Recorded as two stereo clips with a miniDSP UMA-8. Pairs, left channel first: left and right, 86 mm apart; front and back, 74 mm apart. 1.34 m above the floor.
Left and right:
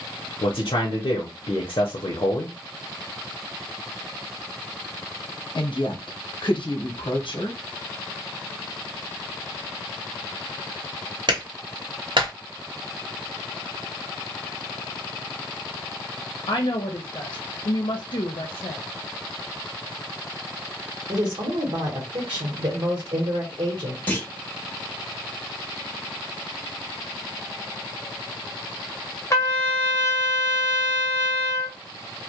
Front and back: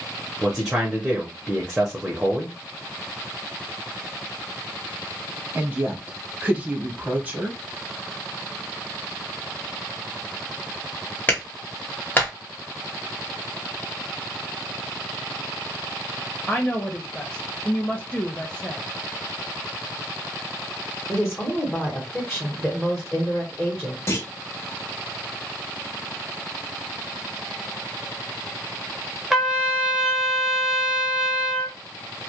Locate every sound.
0.4 s a man speaking: 100° left, 0.6 m
5.5 s a woman speaking: 110° left, 0.9 m
11.3 s a clap: 65° right, 1.0 m
16.5 s a woman speaking: 80° left, 0.6 m
21.1 s a woman speaking: 85° right, 1.1 m
24.1 s a clunk: 25° left, 0.8 m
29.3 s a trumpet: 95° left, 0.8 m